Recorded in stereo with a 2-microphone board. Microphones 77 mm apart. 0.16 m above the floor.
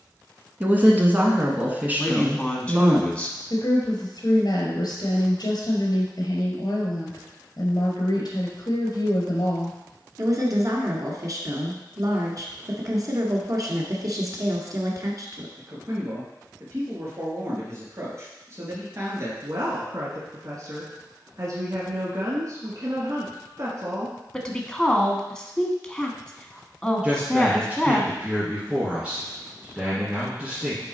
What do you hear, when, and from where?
0.6 s a woman speaking: 20° right (ahead or behind), 1.4 m
2.0 s a man speaking: 15° left (ahead or behind), 1.2 m
3.5 s a woman speaking: 60° left (ahead or behind), 2.5 m
10.2 s a woman speaking: 50° right (ahead or behind), 1.7 m
15.6 s a man speaking: 40° right (ahead or behind), 3 m
19.4 s a woman speaking: 50° right (ahead or behind), 1.5 m
24.3 s a woman speaking: 10° left (ahead or behind), 1.0 m
27.0 s a man speaking: 10° right (ahead or behind), 2.5 m